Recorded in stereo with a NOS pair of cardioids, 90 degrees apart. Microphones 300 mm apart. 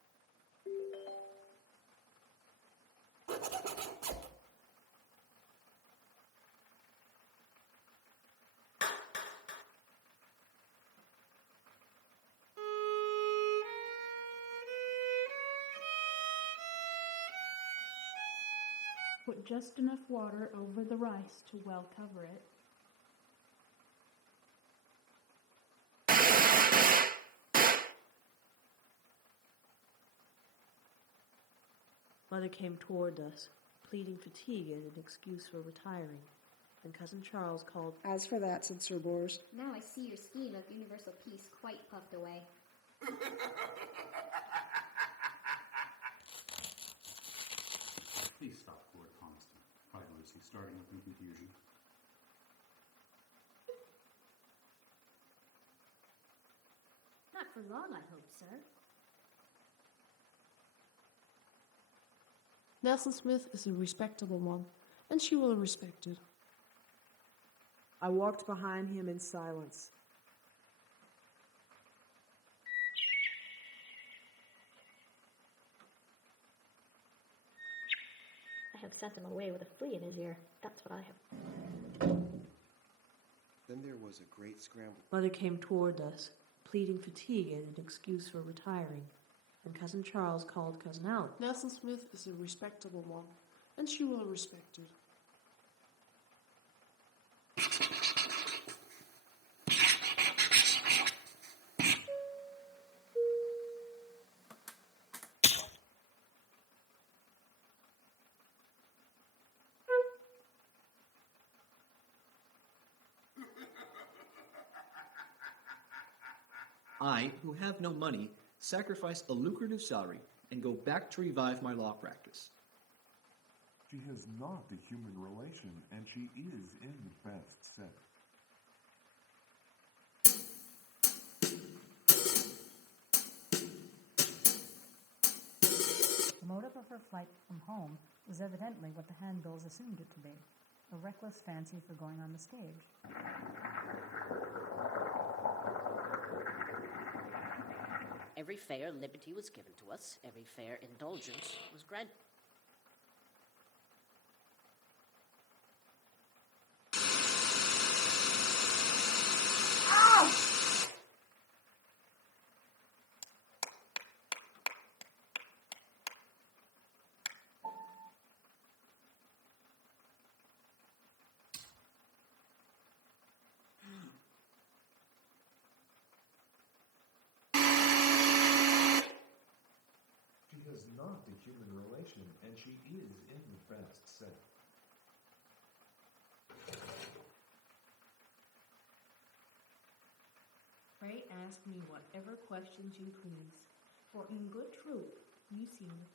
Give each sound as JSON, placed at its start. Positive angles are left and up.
{"t": 0.7, "sound": "a ringtone", "azimuth_deg": 45, "distance_m": 1.0}
{"t": 3.3, "sound": "a zipper", "azimuth_deg": -55, "distance_m": 1.5}
{"t": 8.8, "sound": "a clap", "azimuth_deg": 40, "distance_m": 1.2}
{"t": 12.6, "sound": "a violin", "azimuth_deg": -70, "distance_m": 0.7}
{"t": 19.3, "sound": "a woman speaking", "azimuth_deg": 60, "distance_m": 0.9}
{"t": 26.1, "sound": "a gunshot", "azimuth_deg": -30, "distance_m": 0.6}
{"t": 32.3, "sound": "a woman speaking", "azimuth_deg": 45, "distance_m": 0.7}
{"t": 38.0, "sound": "a woman speaking", "azimuth_deg": 30, "distance_m": 0.9}
{"t": 39.5, "sound": "a woman speaking", "azimuth_deg": 60, "distance_m": 1.1}
{"t": 43.0, "sound": "laughter", "azimuth_deg": -60, "distance_m": 1.7}
{"t": 46.2, "sound": "a crack", "azimuth_deg": 20, "distance_m": 0.5}
{"t": 48.4, "sound": "a man speaking", "azimuth_deg": 65, "distance_m": 2.0}
{"t": 53.7, "sound": "a cowbell", "azimuth_deg": -55, "distance_m": 1.3}
{"t": 57.3, "sound": "a woman speaking", "azimuth_deg": -70, "distance_m": 1.2}
{"t": 62.8, "sound": "a woman speaking", "azimuth_deg": 65, "distance_m": 0.5}
{"t": 68.0, "sound": "a woman speaking", "azimuth_deg": -5, "distance_m": 0.6}
{"t": 72.7, "sound": "a bird", "azimuth_deg": 45, "distance_m": 1.2}
{"t": 78.7, "sound": "a woman speaking", "azimuth_deg": 5, "distance_m": 0.9}
{"t": 81.3, "sound": "a sliding door", "azimuth_deg": -45, "distance_m": 1.4}
{"t": 83.7, "sound": "a man speaking", "azimuth_deg": -35, "distance_m": 0.8}
{"t": 85.1, "sound": "a woman speaking", "azimuth_deg": -65, "distance_m": 0.9}
{"t": 91.4, "sound": "a woman speaking", "azimuth_deg": 65, "distance_m": 1.2}
{"t": 97.6, "sound": "writing", "azimuth_deg": -30, "distance_m": 1.0}
{"t": 102.1, "sound": "a chime", "azimuth_deg": 0, "distance_m": 0.5}
{"t": 105.4, "sound": "a splash", "azimuth_deg": 20, "distance_m": 0.5}
{"t": 109.9, "sound": "a flute", "azimuth_deg": -5, "distance_m": 0.6}
{"t": 113.4, "sound": "laughter", "azimuth_deg": 70, "distance_m": 2.5}
{"t": 117.0, "sound": "a man speaking", "azimuth_deg": -45, "distance_m": 0.8}
{"t": 123.9, "sound": "a man speaking", "azimuth_deg": 10, "distance_m": 1.1}
{"t": 130.2, "sound": "a snare drum", "azimuth_deg": 50, "distance_m": 0.6}
{"t": 136.4, "sound": "a woman speaking", "azimuth_deg": -10, "distance_m": 1.1}
{"t": 143.0, "sound": "boiling", "azimuth_deg": 70, "distance_m": 2.0}
{"t": 148.4, "sound": "a man speaking", "azimuth_deg": 0, "distance_m": 0.8}
{"t": 151.1, "sound": "a squeak", "azimuth_deg": 20, "distance_m": 0.6}
{"t": 156.9, "sound": "a hiss", "azimuth_deg": 65, "distance_m": 2.0}
{"t": 159.9, "sound": "a shout", "azimuth_deg": 15, "distance_m": 0.7}
{"t": 163.2, "sound": "a clap", "azimuth_deg": 20, "distance_m": 1.2}
{"t": 167.6, "sound": "a piano", "azimuth_deg": -15, "distance_m": 1.2}
{"t": 171.5, "sound": "a splash", "azimuth_deg": -55, "distance_m": 2.0}
{"t": 173.8, "sound": "a gasp", "azimuth_deg": 65, "distance_m": 2.0}
{"t": 177.5, "sound": "a drill", "azimuth_deg": -55, "distance_m": 2.0}
{"t": 180.5, "sound": "a man speaking", "azimuth_deg": 65, "distance_m": 1.9}
{"t": 186.5, "sound": "a drawer", "azimuth_deg": 55, "distance_m": 1.4}
{"t": 191.0, "sound": "a woman speaking", "azimuth_deg": 65, "distance_m": 1.9}